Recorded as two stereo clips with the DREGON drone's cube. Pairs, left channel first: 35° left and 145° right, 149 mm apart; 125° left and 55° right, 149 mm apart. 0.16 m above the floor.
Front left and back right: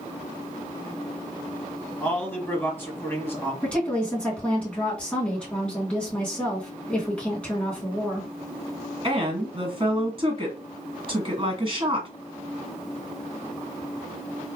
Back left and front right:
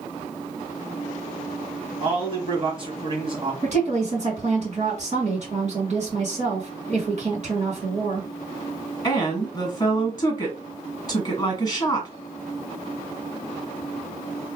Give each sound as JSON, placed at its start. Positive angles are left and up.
{"t": 2.0, "sound": "a man speaking", "azimuth_deg": -30, "distance_m": 1.5}
{"t": 3.6, "sound": "a woman speaking", "azimuth_deg": -45, "distance_m": 2.0}
{"t": 9.0, "sound": "a woman speaking", "azimuth_deg": 180, "distance_m": 1.3}